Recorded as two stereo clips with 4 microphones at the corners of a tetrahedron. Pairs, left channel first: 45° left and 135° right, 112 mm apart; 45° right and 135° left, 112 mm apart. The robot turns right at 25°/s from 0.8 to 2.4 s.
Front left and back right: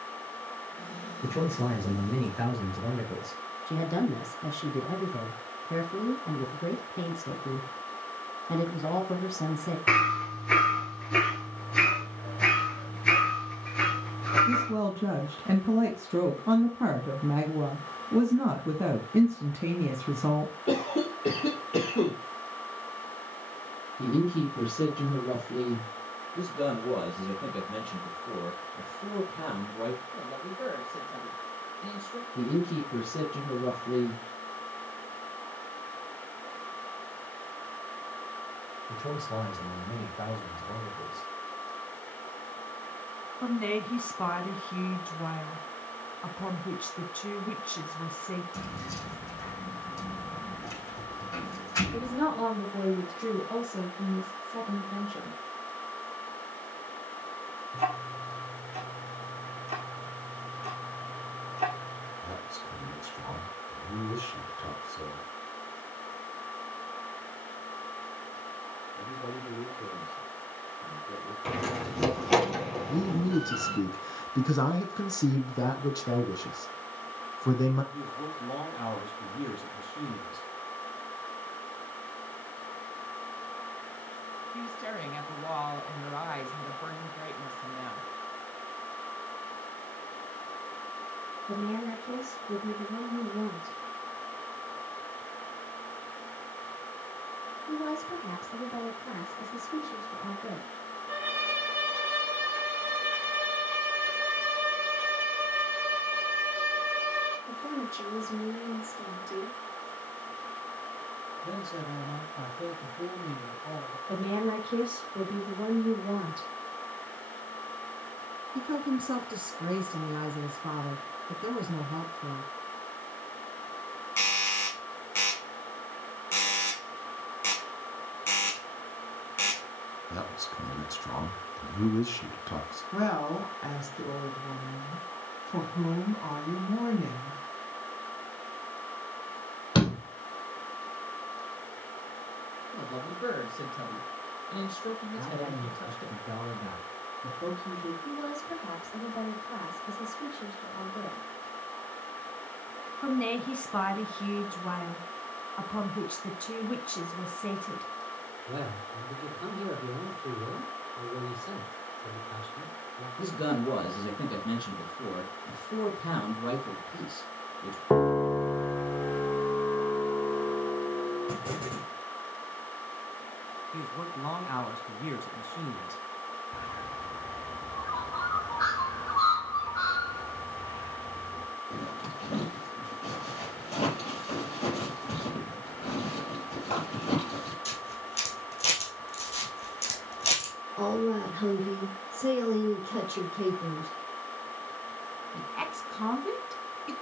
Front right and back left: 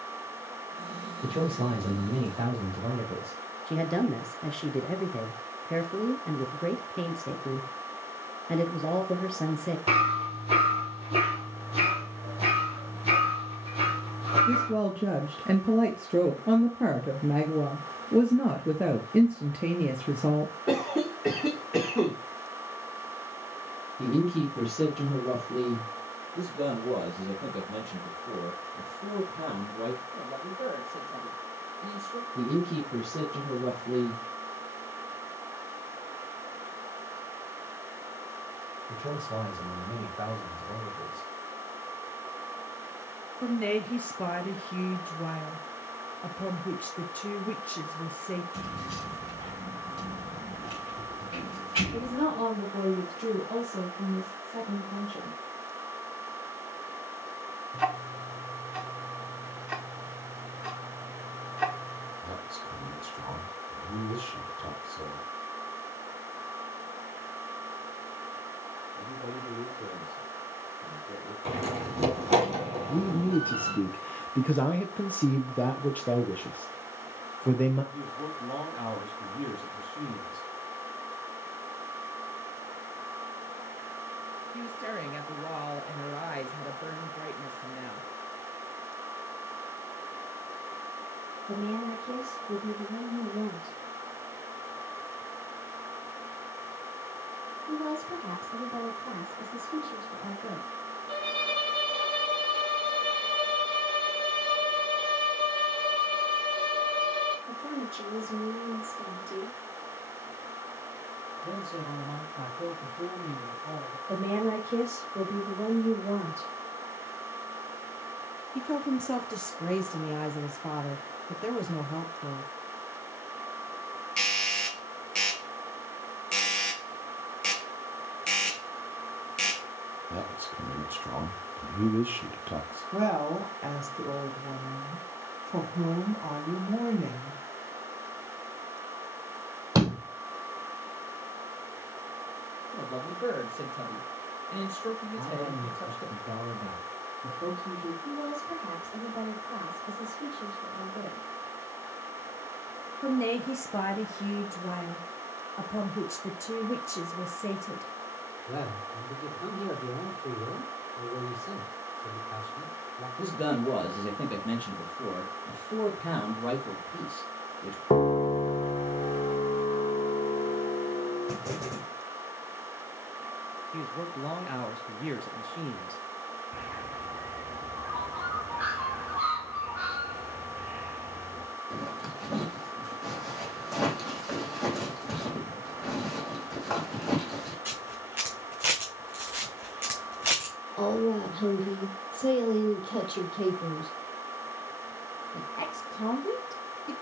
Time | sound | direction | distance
1.2 | a man speaking | 105° left | 3 m
3.7 | a woman speaking | 30° left | 1.2 m
9.9 | hammering | 125° left | 2.5 m
14.5 | a woman speaking | 165° right | 1.3 m
20.7 | a cough | 50° left | 3.5 m
24.0 | a woman speaking | 45° left | 2 m
26.4 | a man speaking | 120° left | 4 m
30.1 | a man speaking | 120° left | 4 m
32.4 | a woman speaking | 75° left | 3.5 m
38.9 | a man speaking | 90° left | 5 m
43.4 | a woman speaking | 5° right | 1.2 m
48.5 | keys jangling | 105° left | 5 m
51.9 | a woman speaking | 150° left | 3.5 m
57.7 | ticking | 145° right | 2 m
62.2 | a man speaking | 165° left | 5 m
69.0 | a man speaking | 90° left | 5 m
71.5 | a door slam | 130° left | 3 m
72.9 | a man speaking | 20° left | 1.3 m
77.9 | a man speaking | 90° left | 4.5 m
84.5 | a woman speaking | 10° right | 1.1 m
91.5 | a woman speaking | 165° left | 3 m
97.7 | a woman speaking | 100° left | 3.5 m
101.1 | a violin | 160° left | 1.4 m
107.5 | a woman speaking | 165° left | 3.5 m
111.4 | a man speaking | 100° left | 5.5 m
114.1 | a woman speaking | 165° right | 3 m
118.5 | a woman speaking | 125° right | 1.5 m
124.2 | a doorbell | 25° left | 2 m
130.1 | a man speaking | 80° left | 1.3 m
132.9 | a woman speaking | 90° left | 2 m
139.8 | a door slam | 85° left | 2 m
142.7 | a man speaking | 20° left | 2 m
145.2 | a man speaking | straight behind | 3 m
148.0 | a woman speaking | 95° left | 5 m
153.0 | a woman speaking | 20° right | 1.3 m
158.5 | a man speaking | 100° right | 2.5 m
163.2 | a man speaking | 25° left | 2.5 m
167.9 | a piano | 30° right | 0.6 m
171.3 | an explosion | 170° right | 3 m
173.7 | a man speaking | 15° left | 1.1 m
176.5 | a bird | 70° left | 1.4 m
181.7 | a zipper | 45° left | 3.5 m
187.7 | a camera shutter | 65° left | 2.5 m
190.8 | a woman speaking | 70° right | 2 m
195.3 | a woman speaking | 55° right | 1.7 m